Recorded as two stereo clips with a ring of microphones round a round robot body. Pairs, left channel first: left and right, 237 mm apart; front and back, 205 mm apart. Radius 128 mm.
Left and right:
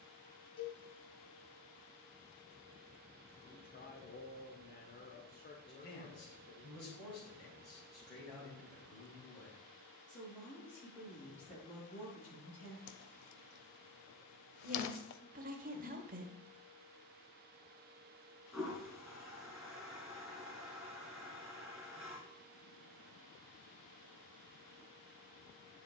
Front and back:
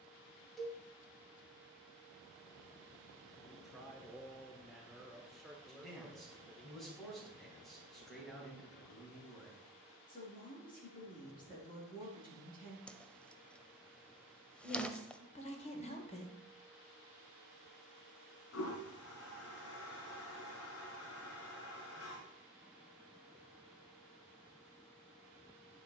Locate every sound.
0.6 s a cowbell: 90° left, 2.0 m
3.4 s a man speaking: 90° left, 1.2 m
5.7 s a man speaking: 90° left, 4.5 m
10.1 s a woman speaking: 50° left, 5 m
12.9 s a whoosh: 85° left, 0.6 m
14.6 s a woman speaking: 50° right, 1.4 m
18.5 s a toilet flushing: straight ahead, 2.5 m